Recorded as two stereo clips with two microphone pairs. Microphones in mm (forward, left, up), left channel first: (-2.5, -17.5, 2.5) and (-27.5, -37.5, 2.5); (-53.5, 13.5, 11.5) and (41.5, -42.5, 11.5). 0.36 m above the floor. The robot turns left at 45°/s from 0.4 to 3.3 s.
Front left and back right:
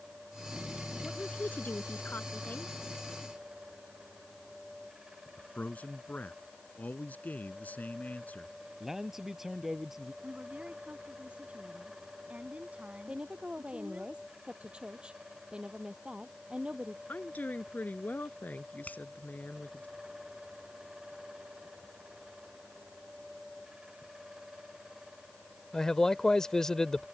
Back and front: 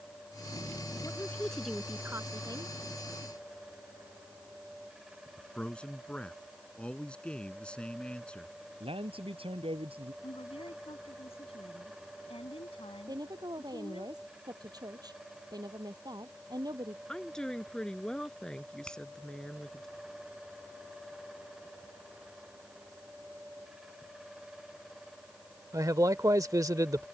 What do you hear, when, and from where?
1.0 s a woman speaking: 90° left; by 2.7 s 10° left
5.4 s a man speaking: 70° left
8.8 s a man speaking: 65° right
10.2 s a woman speaking: 175° left
13.1 s a woman speaking: 85° right
17.1 s a woman speaking: 65° left
18.9 s a finger snap: 70° left
25.7 s a man speaking: 25° right